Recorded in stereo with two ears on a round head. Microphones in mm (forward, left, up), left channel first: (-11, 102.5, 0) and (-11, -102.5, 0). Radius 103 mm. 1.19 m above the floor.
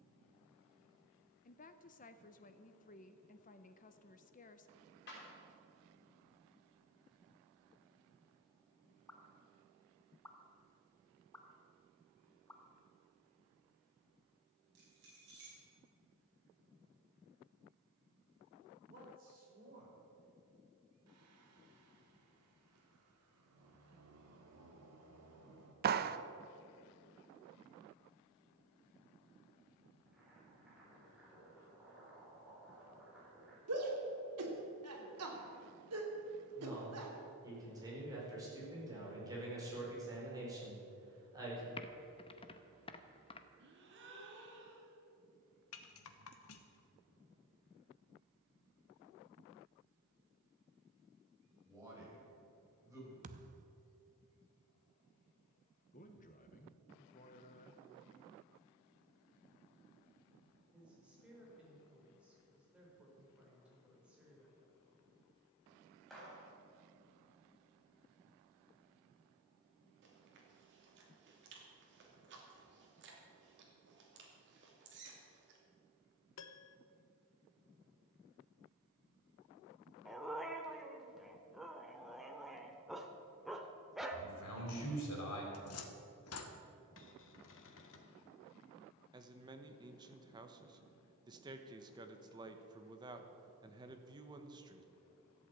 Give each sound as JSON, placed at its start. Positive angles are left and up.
{"t": 1.4, "sound": "a woman speaking", "side_deg": 35, "distance_m": 0.6}
{"t": 5.1, "sound": "a clap", "side_deg": 50, "distance_m": 5.5}
{"t": 9.1, "sound": "a pop", "side_deg": 15, "distance_m": 3.5}
{"t": 14.8, "sound": "keys jangling", "side_deg": -50, "distance_m": 5.5}
{"t": 18.9, "sound": "a man speaking", "side_deg": -40, "distance_m": 5.0}
{"t": 21.1, "sound": "singing", "side_deg": -70, "distance_m": 2.0}
{"t": 25.8, "sound": "a clap", "side_deg": -45, "distance_m": 0.6}
{"t": 30.1, "sound": "boiling", "side_deg": -5, "distance_m": 4.0}
{"t": 33.7, "sound": "a shout", "side_deg": -70, "distance_m": 3.0}
{"t": 36.6, "sound": "a man speaking", "side_deg": -15, "distance_m": 5.0}
{"t": 41.8, "sound": "typing on a keyboard", "side_deg": 25, "distance_m": 0.7}
{"t": 43.6, "sound": "a gasp", "side_deg": -50, "distance_m": 2.5}
{"t": 45.7, "sound": "a rattle", "side_deg": 65, "distance_m": 1.1}
{"t": 51.7, "sound": "a man speaking", "side_deg": -15, "distance_m": 5.0}
{"t": 53.2, "sound": "a thud", "side_deg": -35, "distance_m": 0.7}
{"t": 55.9, "sound": "a man speaking", "side_deg": 35, "distance_m": 1.2}
{"t": 60.7, "sound": "a woman speaking", "side_deg": -5, "distance_m": 4.0}
{"t": 66.1, "sound": "a gunshot", "side_deg": 0, "distance_m": 4.5}
{"t": 70.0, "sound": "chewing", "side_deg": -50, "distance_m": 2.5}
{"t": 76.4, "sound": "a piano", "side_deg": 70, "distance_m": 0.7}
{"t": 80.0, "sound": "a dog barking", "side_deg": 0, "distance_m": 1.2}
{"t": 84.1, "sound": "a man speaking", "side_deg": 80, "distance_m": 4.5}
{"t": 85.5, "sound": "a cupboard door", "side_deg": 70, "distance_m": 1.2}
{"t": 87.0, "sound": "a cupboard door", "side_deg": 60, "distance_m": 1.5}
{"t": 89.1, "sound": "a man speaking", "side_deg": -20, "distance_m": 1.1}